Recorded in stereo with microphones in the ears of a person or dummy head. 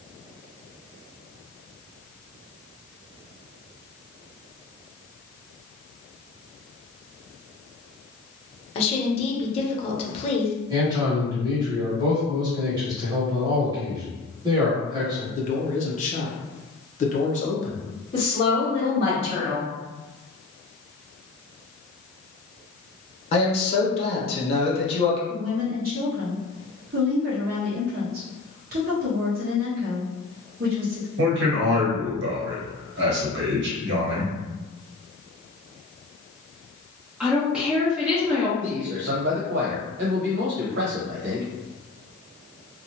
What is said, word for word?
should indeed be difficult to please. The door isn't shut. The door's open. The slow little mud turtle. I am so glad to know that you are... Women and children who lingered around the entrance took up the words in an echo, which was... What can I do about it? asked the page, yawning. I don't care if it is my old... These are sung by the choir, and will be most impressive, I think.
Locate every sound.
8.8 s a woman speaking: 35° left (ahead or behind), 0.9 m
10.7 s a man speaking: 15° right (ahead or behind), 1.4 m
15.3 s a man speaking: 40° left (ahead or behind), 0.7 m
18.1 s a woman speaking: 35° left (ahead or behind), 0.9 m
23.3 s a man speaking: 35° left (ahead or behind), 1.1 m
25.3 s a woman speaking: 45° right (ahead or behind), 0.8 m
31.2 s a man speaking: 65° right (ahead or behind), 1.0 m
37.2 s a woman speaking: 5° right (ahead or behind), 0.6 m
38.6 s a man speaking: 60° right (ahead or behind), 1.0 m